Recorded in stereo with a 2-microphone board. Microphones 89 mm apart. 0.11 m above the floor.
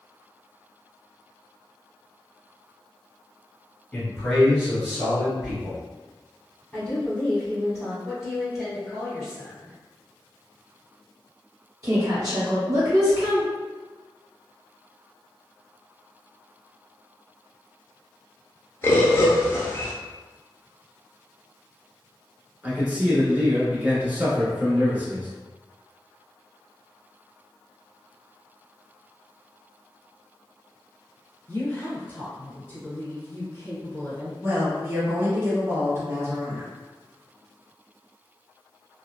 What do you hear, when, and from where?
3.9 s a man speaking: 5° left (ahead or behind), 2.0 m; by 5.8 s 20° right (ahead or behind), 2 m
6.7 s a woman speaking: 5° left (ahead or behind), 1.7 m
8.1 s a woman speaking: 5° right (ahead or behind), 1.8 m
11.8 s a woman speaking: 45° right (ahead or behind), 1.8 m
18.8 s a bird: 30° left (ahead or behind), 0.6 m
22.6 s a man speaking: 20° right (ahead or behind), 1.1 m
31.5 s a woman speaking: 20° left (ahead or behind), 1.3 m
34.4 s a woman speaking: 30° right (ahead or behind), 1.8 m